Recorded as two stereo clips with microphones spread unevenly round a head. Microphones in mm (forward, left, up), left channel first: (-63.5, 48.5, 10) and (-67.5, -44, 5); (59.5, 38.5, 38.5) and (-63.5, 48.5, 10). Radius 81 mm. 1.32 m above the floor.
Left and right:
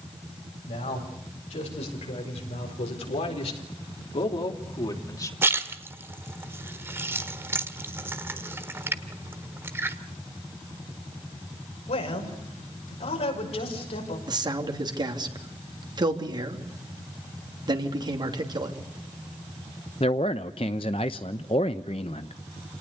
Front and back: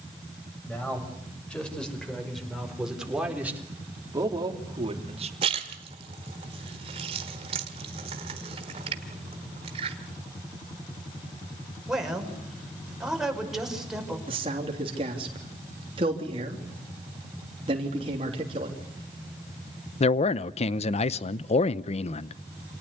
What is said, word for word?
Now, just as the dragon's mouth was its widest, Bobo, who had been Well, thought I would just step up. The sound of his gasp filled the air. Then he became articulate. There were no kings in Iceland or in Greenland.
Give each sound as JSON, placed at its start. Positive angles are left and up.
{"t": 0.7, "sound": "a man speaking", "azimuth_deg": 70, "distance_m": 6.5}
{"t": 5.4, "sound": "a splash", "azimuth_deg": -140, "distance_m": 1.1}
{"t": 11.9, "sound": "a woman speaking", "azimuth_deg": 90, "distance_m": 6.0}
{"t": 14.3, "sound": "a man speaking", "azimuth_deg": -130, "distance_m": 3.0}
{"t": 20.0, "sound": "a man speaking", "azimuth_deg": 30, "distance_m": 0.7}